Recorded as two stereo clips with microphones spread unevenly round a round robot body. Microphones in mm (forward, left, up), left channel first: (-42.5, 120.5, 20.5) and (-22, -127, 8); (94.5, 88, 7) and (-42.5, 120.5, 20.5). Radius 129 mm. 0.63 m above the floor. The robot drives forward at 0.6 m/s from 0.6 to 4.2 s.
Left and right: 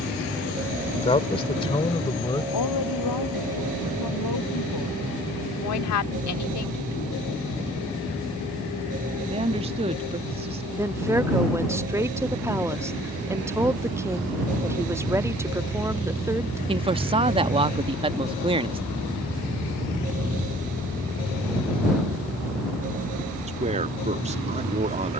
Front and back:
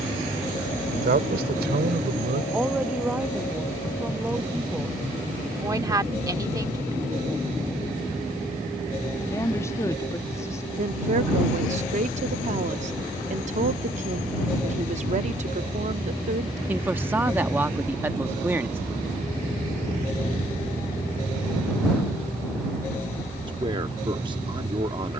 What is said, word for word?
That was the tone of the book? Already writing. It was low keyboard. Point hadn't anything to do with it. They understood, but then Fergal went straight to the palace and told the king that he was ready to perform the third. The king foresaw that walk with the utmost clearness. Swear first, on your honor.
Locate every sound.
1.0 s a man speaking: 160° left; by 2.4 s 170° left
2.5 s a woman speaking: 85° left; by 5.5 s 90° left
5.6 s a woman speaking: 100° left
9.3 s a woman speaking: 50° right
10.8 s a woman speaking: 160° right
16.7 s a man speaking: 120° right
23.5 s a man speaking: 135° right